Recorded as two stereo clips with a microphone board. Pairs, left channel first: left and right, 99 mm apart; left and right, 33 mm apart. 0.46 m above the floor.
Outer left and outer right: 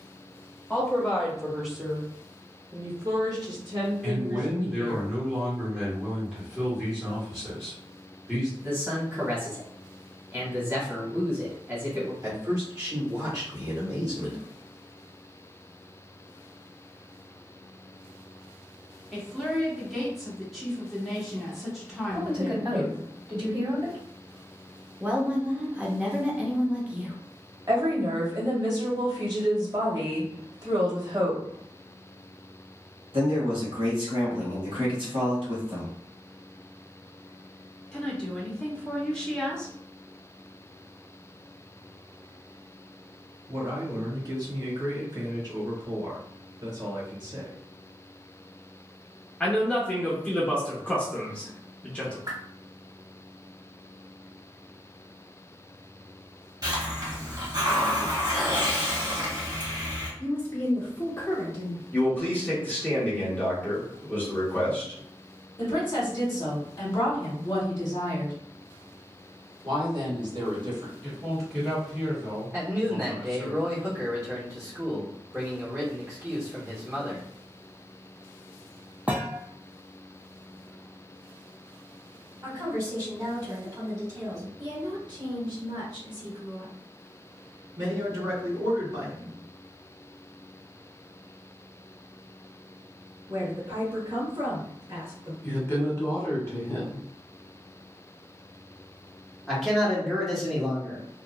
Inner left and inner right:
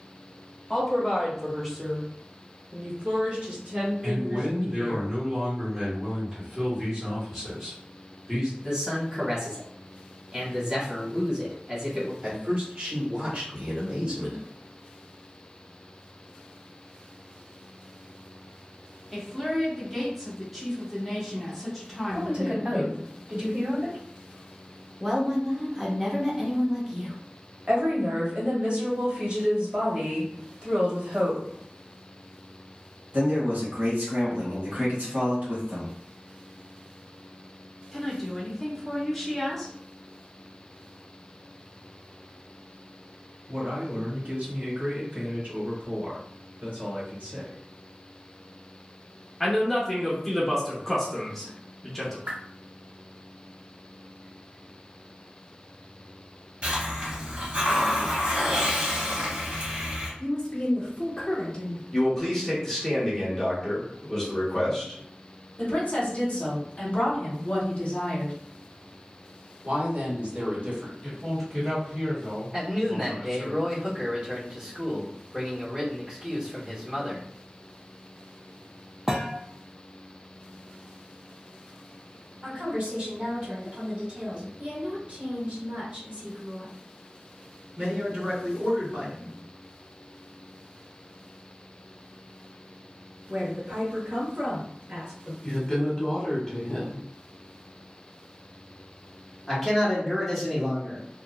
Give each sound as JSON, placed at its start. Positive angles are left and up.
{"t": 0.7, "sound": "a woman speaking", "side_deg": 10, "distance_m": 1.3}
{"t": 4.0, "sound": "a man speaking", "side_deg": -5, "distance_m": 1.3}
{"t": 8.6, "sound": "a man speaking", "side_deg": -25, "distance_m": 1.6}
{"t": 12.2, "sound": "a man speaking", "side_deg": -45, "distance_m": 1.7}
{"t": 19.1, "sound": "a woman speaking", "side_deg": 0, "distance_m": 1.1}
{"t": 22.1, "sound": "a woman speaking", "side_deg": -50, "distance_m": 2.0}
{"t": 25.0, "sound": "a woman speaking", "side_deg": -10, "distance_m": 0.8}
{"t": 27.7, "sound": "a woman speaking", "side_deg": -40, "distance_m": 1.7}
{"t": 33.1, "sound": "a man speaking", "side_deg": -60, "distance_m": 1.5}
{"t": 37.9, "sound": "a woman speaking", "side_deg": 10, "distance_m": 0.9}
{"t": 43.5, "sound": "a man speaking", "side_deg": -45, "distance_m": 1.4}
{"t": 49.4, "sound": "a man speaking", "side_deg": 10, "distance_m": 0.9}
{"t": 52.3, "sound": "a whoosh", "side_deg": -40, "distance_m": 0.8}
{"t": 56.6, "sound": "a hiss", "side_deg": -40, "distance_m": 1.5}
{"t": 60.2, "sound": "a woman speaking", "side_deg": 25, "distance_m": 0.8}
{"t": 61.9, "sound": "a man speaking", "side_deg": 20, "distance_m": 1.2}
{"t": 65.6, "sound": "a woman speaking", "side_deg": 35, "distance_m": 1.4}
{"t": 69.6, "sound": "a woman speaking", "side_deg": -50, "distance_m": 1.0}
{"t": 71.0, "sound": "a man speaking", "side_deg": -5, "distance_m": 1.5}
{"t": 72.5, "sound": "a man speaking", "side_deg": -25, "distance_m": 1.4}
{"t": 79.1, "sound": "a thud", "side_deg": -15, "distance_m": 0.6}
{"t": 82.4, "sound": "a woman speaking", "side_deg": -35, "distance_m": 1.6}
{"t": 84.6, "sound": "a woman speaking", "side_deg": -45, "distance_m": 1.8}
{"t": 87.8, "sound": "a man speaking", "side_deg": -45, "distance_m": 1.8}
{"t": 93.3, "sound": "a woman speaking", "side_deg": -50, "distance_m": 1.3}
{"t": 95.4, "sound": "a woman speaking", "side_deg": 25, "distance_m": 1.1}
{"t": 99.5, "sound": "a man speaking", "side_deg": 0, "distance_m": 1.0}